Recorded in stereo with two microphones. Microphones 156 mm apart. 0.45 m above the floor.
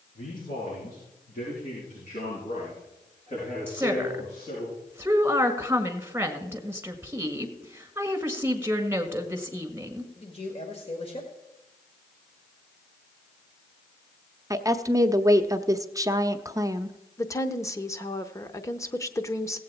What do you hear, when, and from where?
0.1 s a man speaking: 65° left (ahead or behind), 6.5 m; by 4.7 s 45° left (ahead or behind), 7.5 m
3.7 s a woman speaking: 15° right (ahead or behind), 1.7 m
10.2 s a man speaking: 40° left (ahead or behind), 1.8 m
14.5 s a woman speaking: 20° right (ahead or behind), 0.8 m
17.2 s a woman speaking: 20° left (ahead or behind), 0.8 m